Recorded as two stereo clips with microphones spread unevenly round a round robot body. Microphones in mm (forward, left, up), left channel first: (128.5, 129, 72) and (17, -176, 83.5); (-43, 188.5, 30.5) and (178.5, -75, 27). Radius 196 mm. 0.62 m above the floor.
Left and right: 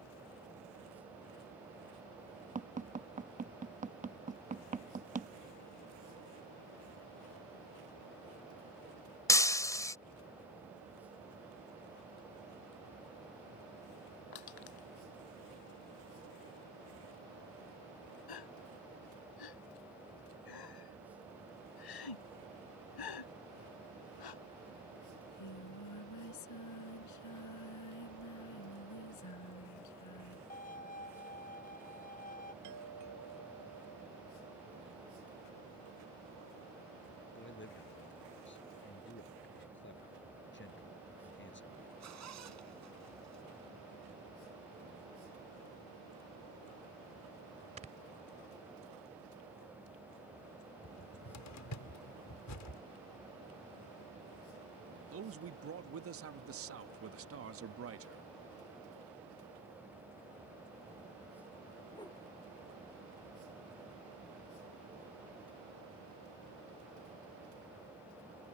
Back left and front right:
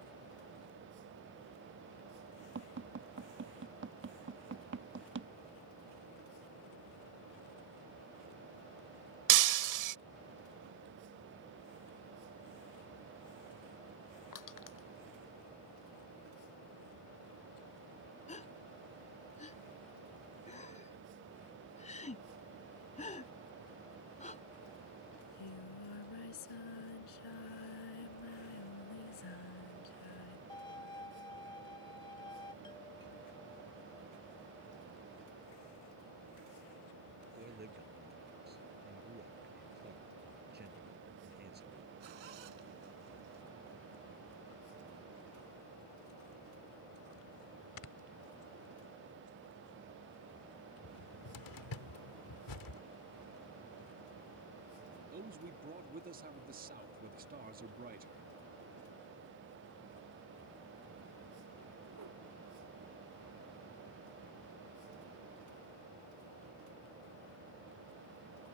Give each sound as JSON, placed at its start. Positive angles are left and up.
{"t": 2.5, "sound": "tapping", "azimuth_deg": -55}
{"t": 9.3, "sound": "breaking glass", "azimuth_deg": -10}
{"t": 14.3, "sound": "crushing", "azimuth_deg": 95}
{"t": 18.3, "sound": "a gasp", "azimuth_deg": 60}
{"t": 25.1, "sound": "singing", "azimuth_deg": 115}
{"t": 30.5, "sound": "a violin", "azimuth_deg": 65}
{"t": 32.6, "sound": "a doorbell", "azimuth_deg": -150}
{"t": 37.4, "sound": "a man speaking", "azimuth_deg": 15}
{"t": 42.0, "sound": "a zipper", "azimuth_deg": -70}
{"t": 47.8, "sound": "snoring", "azimuth_deg": 175}
{"t": 50.8, "sound": "a cupboard door", "azimuth_deg": 110}
{"t": 55.1, "sound": "a man speaking", "azimuth_deg": -100}
{"t": 61.9, "sound": "a whoosh", "azimuth_deg": -5}